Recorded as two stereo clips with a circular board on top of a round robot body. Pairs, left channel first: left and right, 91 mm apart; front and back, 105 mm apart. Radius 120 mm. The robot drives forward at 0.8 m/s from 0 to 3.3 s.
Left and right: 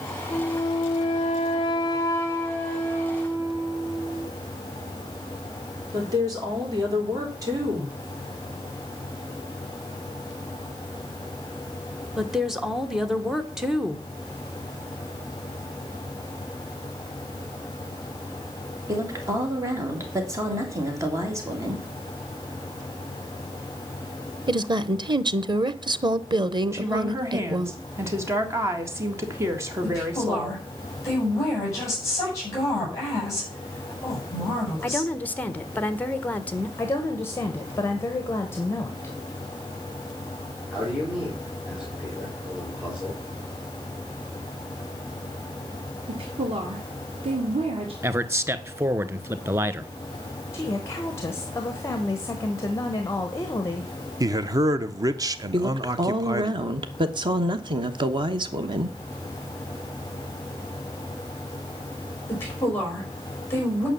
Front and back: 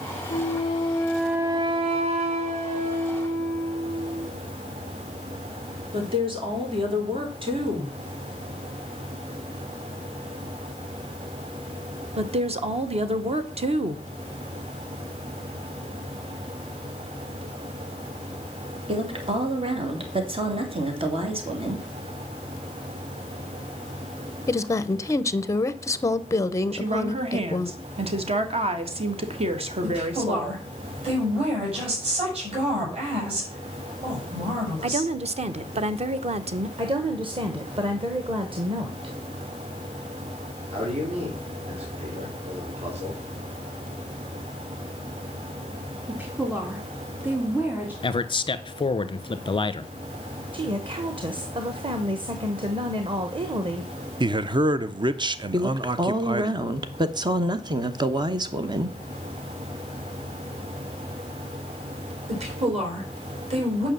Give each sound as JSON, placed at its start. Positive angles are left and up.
{"t": 0.3, "sound": "a flute", "azimuth_deg": 30, "distance_m": 0.9}
{"t": 5.9, "sound": "a woman speaking", "azimuth_deg": -140, "distance_m": 4.5}
{"t": 12.2, "sound": "a woman speaking", "azimuth_deg": -175, "distance_m": 1.4}
{"t": 18.9, "sound": "a woman speaking", "azimuth_deg": -150, "distance_m": 2.5}
{"t": 24.5, "sound": "a woman speaking", "azimuth_deg": -60, "distance_m": 0.9}
{"t": 26.7, "sound": "a woman speaking", "azimuth_deg": -155, "distance_m": 1.7}
{"t": 29.8, "sound": "a woman speaking", "azimuth_deg": 150, "distance_m": 6.5}
{"t": 34.8, "sound": "a woman speaking", "azimuth_deg": 165, "distance_m": 1.0}
{"t": 36.8, "sound": "a woman speaking", "azimuth_deg": 150, "distance_m": 1.4}
{"t": 40.7, "sound": "a man speaking", "azimuth_deg": -170, "distance_m": 4.5}
{"t": 46.1, "sound": "a woman speaking", "azimuth_deg": -105, "distance_m": 1.9}
{"t": 48.0, "sound": "a man speaking", "azimuth_deg": -30, "distance_m": 1.2}
{"t": 50.5, "sound": "a woman speaking", "azimuth_deg": 145, "distance_m": 1.3}
{"t": 54.2, "sound": "a man speaking", "azimuth_deg": -140, "distance_m": 0.8}
{"t": 55.5, "sound": "a woman speaking", "azimuth_deg": -130, "distance_m": 1.0}
{"t": 62.3, "sound": "a woman speaking", "azimuth_deg": 160, "distance_m": 4.0}